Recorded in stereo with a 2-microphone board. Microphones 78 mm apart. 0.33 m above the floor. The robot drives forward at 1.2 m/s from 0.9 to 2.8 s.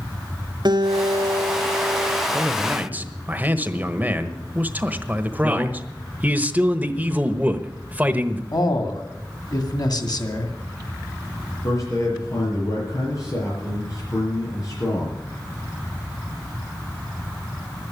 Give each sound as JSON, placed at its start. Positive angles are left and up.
{"t": 0.7, "sound": "a guitar", "side_deg": -70, "distance_m": 3.0}
{"t": 2.3, "sound": "a man speaking", "side_deg": -25, "distance_m": 1.1}
{"t": 5.4, "sound": "a man speaking", "side_deg": -20, "distance_m": 0.9}
{"t": 8.5, "sound": "a man speaking", "side_deg": 55, "distance_m": 2.0}
{"t": 11.6, "sound": "a man speaking", "side_deg": 45, "distance_m": 5.5}